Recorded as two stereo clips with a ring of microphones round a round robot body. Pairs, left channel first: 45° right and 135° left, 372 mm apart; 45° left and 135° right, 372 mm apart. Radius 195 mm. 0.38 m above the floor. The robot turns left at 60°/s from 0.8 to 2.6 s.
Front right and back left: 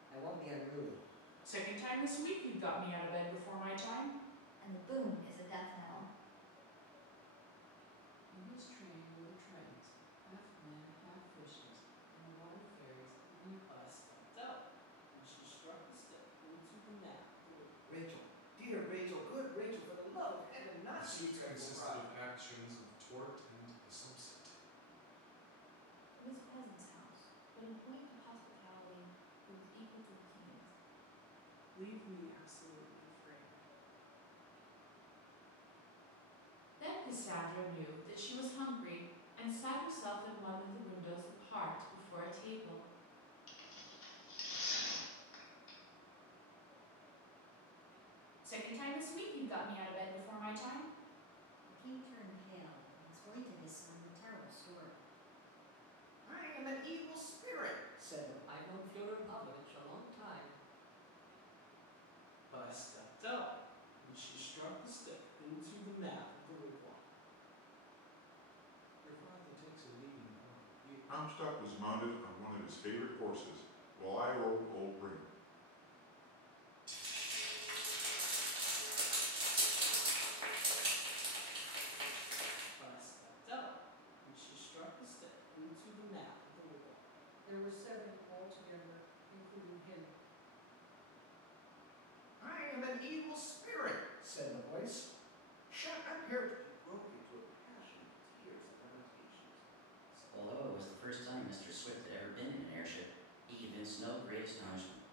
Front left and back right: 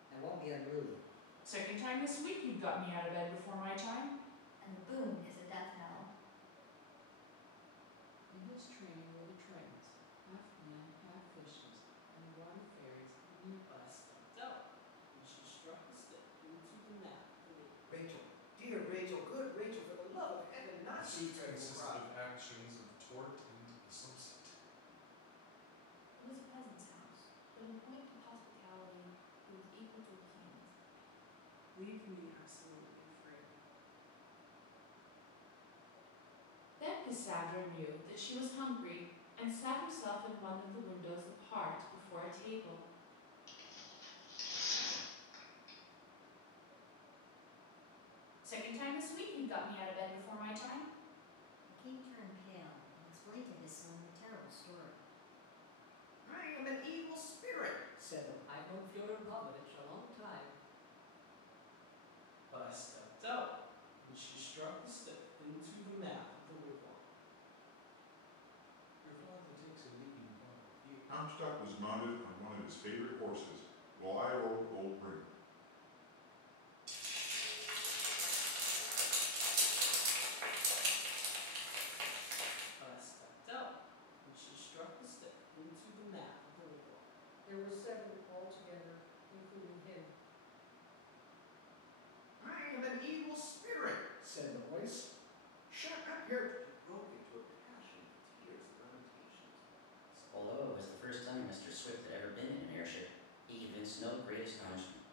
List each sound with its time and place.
0.1 s a man speaking: 45° left, 0.9 m; by 1.0 s 35° left, 0.9 m
1.4 s a woman speaking: 40° right, 1.9 m; by 4.2 s 110° right, 1.9 m
4.6 s a woman speaking: 30° left, 1.6 m
8.3 s a woman speaking: 125° right, 1.0 m
13.7 s a man speaking: straight ahead, 0.8 m
17.9 s a man speaking: 20° left, 1.3 m
21.0 s a man speaking: 40° left, 1.3 m
26.2 s a woman speaking: 35° left, 1.2 m
31.8 s a woman speaking: 95° right, 0.9 m
36.8 s a woman speaking: 15° right, 1.1 m
43.5 s tearing paper: 30° right, 0.8 m
48.4 s a woman speaking: 40° left, 1.9 m
51.7 s a woman speaking: 55° left, 1.1 m
56.3 s a man speaking: 70° left, 0.8 m
58.5 s a man speaking: 155° right, 1.1 m
62.5 s a man speaking: 85° right, 1.5 m
69.0 s a man speaking: 65° left, 1.1 m
71.1 s a man speaking: 75° right, 1.4 m
76.9 s frying: 150° right, 0.7 m
82.8 s a man speaking: 40° left, 1.1 m
87.5 s a woman speaking: 115° left, 1.4 m
92.4 s a man speaking: 85° right, 1.8 m
96.6 s a man speaking: 35° left, 1.4 m
100.3 s a man speaking: 100° left, 1.3 m